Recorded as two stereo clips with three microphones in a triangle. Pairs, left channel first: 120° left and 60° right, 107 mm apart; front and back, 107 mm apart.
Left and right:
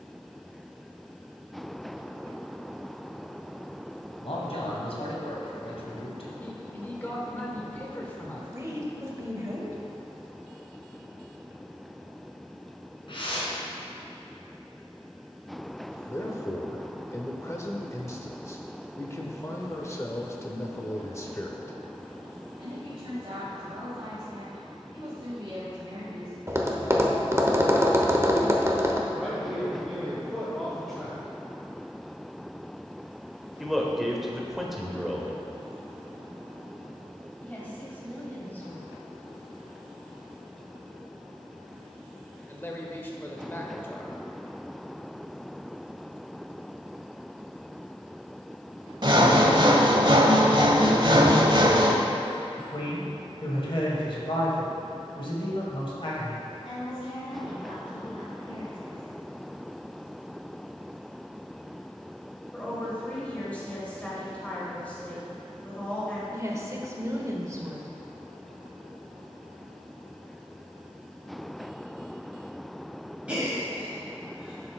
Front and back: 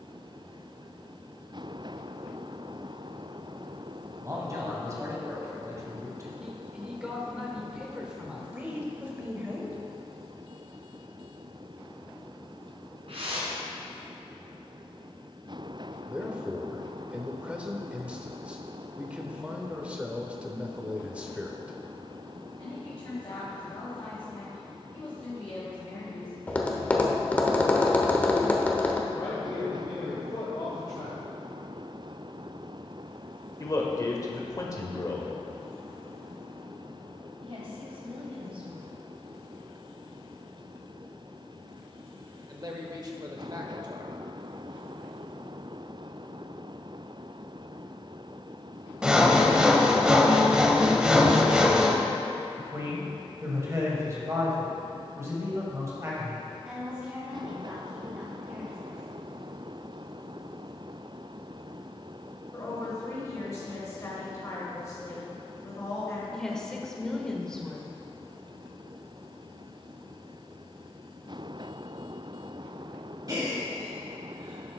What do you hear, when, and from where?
4.2 s a man speaking: 125° left, 1.8 m
6.4 s a man speaking: 115° left, 1.2 m
8.5 s a woman speaking: 110° right, 1.4 m
13.1 s a whoosh: 155° left, 1.9 m
16.1 s a man speaking: 115° left, 0.9 m
22.6 s a woman speaking: 30° right, 1.9 m
26.5 s tapping: 55° right, 0.8 m
29.1 s a man speaking: 35° left, 1.2 m
33.6 s a man speaking: 30° left, 1.1 m
37.4 s a woman speaking: 170° right, 1.7 m
42.5 s a man speaking: 175° left, 1.0 m
49.0 s sawing: 100° right, 0.7 m
52.6 s a man speaking: 125° left, 2 m
56.6 s a woman speaking: 115° left, 2.5 m
62.5 s a woman speaking: 50° left, 2 m
66.3 s a woman speaking: 80° right, 1.1 m
73.3 s a gasp: 135° right, 3 m